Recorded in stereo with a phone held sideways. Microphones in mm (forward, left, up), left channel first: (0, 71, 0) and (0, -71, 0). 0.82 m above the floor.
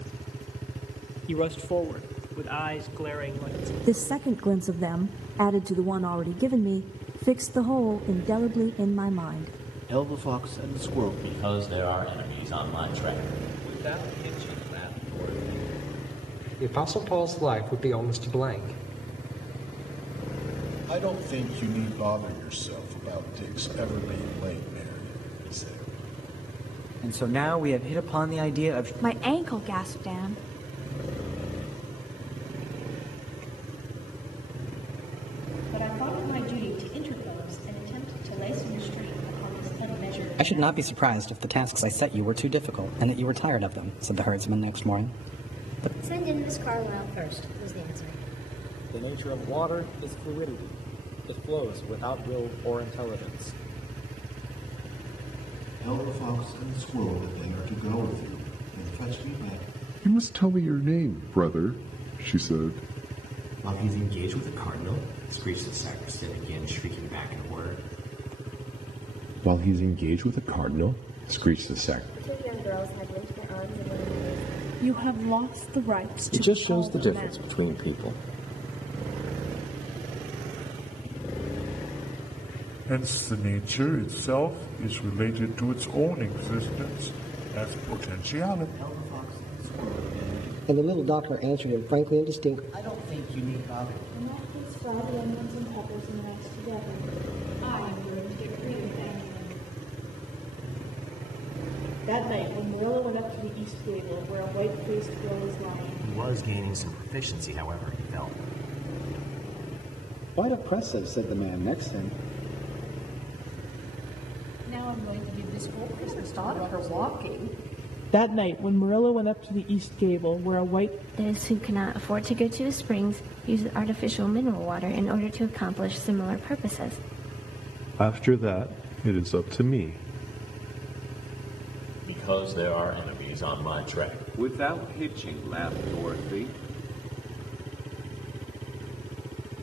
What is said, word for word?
He rushed forward, with eyes glaring like... This second glimpse of them, added to the one already given me, fixed the whole indelibly in my mind. Tell the fox and the squirrel. Because there are enemies on my track. Without hitching that for the Apostle Paul's life would be almost a blank. I don't think you need bother yourself about Dick's ever being late, Mary, he said. And so now we have hit upon the idea of... My ankle, gasped Dan. But I thought it my duty to interpose and attempt to lay some restraint upon this unmeasured... I should not be surprised if the tasks I set you were too difficult, and that you were tired of them, said the herdsman next morning. But... Send in Miss Carlyle first, was the answer. The nature of water is fluidity. It flows without will or intelligence. Tell the fox and the squirrel that they are to go with you and fetch me back. You must tell me your name, brother, she said. While he's engaged with the cardinal, screeched the sacristan again, shrieking back in order. While he's engaged with the cardinal, screeched the sacristan. The two young girls had linked their arms and one. You have lost the rights to... It just shows the difference men. Between people. Hence, the nature itself is related to its own existence as potentiality. And the little doctor answered him frankly and distinct. I don't think you need bother. In that case, fry the onions and peppers and rice together. I am willing to get rid of that. That night, when Marilla went up to the east gable, where a white-faced girl was lying. He was gaining some proficiency, however, he felt. Quite oppressive, said the man next to him. Now I'm going to give this whole Christmas thought of her walking. That night, when Marilla went up to the east gable, where a white... Those who cannot afford to go to the springs use artificial mineral water in order to accomplish similar purposes. After that, it is up to me. Because there are enemies on my track. Without hitching, laughed Dorothy.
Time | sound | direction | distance
1.3 | a man speaking | 55° left (ahead or behind) | 0.8 m
3.9 | a woman speaking | 25° right (ahead or behind) | 0.7 m
9.9 | a man speaking | 45° right (ahead or behind) | 1.4 m
11.2 | a man speaking | 35° right (ahead or behind) | 5 m
13.6 | a man speaking | 50° right (ahead or behind) | 5 m
16.6 | a man speaking | 5° left (ahead or behind) | 3 m
20.9 | a man speaking | 55° right (ahead or behind) | 3.5 m
27.0 | a man speaking | 10° right (ahead or behind) | 1.2 m
29.0 | a woman speaking | centre (ahead or behind) | 1.0 m
35.7 | a woman speaking | 50° left (ahead or behind) | 5 m
40.4 | a man speaking | 45° right (ahead or behind) | 0.8 m
46.0 | a woman speaking | 75° right (ahead or behind) | 3 m
48.9 | a man speaking | 30° left (ahead or behind) | 1.2 m
55.8 | a man speaking | 35° left (ahead or behind) | 9 m
60.0 | a man speaking | 10° right (ahead or behind) | 0.8 m
63.6 | a man speaking | 15° right (ahead or behind) | 6 m
69.5 | a man speaking | 65° right (ahead or behind) | 0.7 m
72.2 | a woman speaking | 30° left (ahead or behind) | 3.5 m
74.8 | a woman speaking | 70° right (ahead or behind) | 1.2 m
76.3 | a man speaking | 35° left (ahead or behind) | 1.0 m
82.9 | a man speaking | 15° left (ahead or behind) | 1.5 m
88.8 | a man speaking | 75° right (ahead or behind) | 6.5 m
90.7 | a man speaking | 45° right (ahead or behind) | 1.3 m
92.7 | a man speaking | 5° right (ahead or behind) | 6.5 m
94.1 | a woman speaking | 60° right (ahead or behind) | 2.5 m
97.6 | a woman speaking | 45° left (ahead or behind) | 9 m
102.1 | a woman speaking | 60° right (ahead or behind) | 3 m
106.0 | a man speaking | 20° right (ahead or behind) | 2.5 m
110.4 | a man speaking | 50° left (ahead or behind) | 1.3 m
114.7 | a woman speaking | 75° right (ahead or behind) | 4 m
116.0 | a woman speaking | 20° right (ahead or behind) | 5.5 m
118.1 | a woman speaking | 50° left (ahead or behind) | 0.6 m
121.2 | a woman speaking | 10° right (ahead or behind) | 1.1 m
128.0 | a man speaking | 5° left (ahead or behind) | 0.8 m
132.1 | a man speaking | 30° left (ahead or behind) | 3.5 m
134.4 | a man speaking | 5° right (ahead or behind) | 1.4 m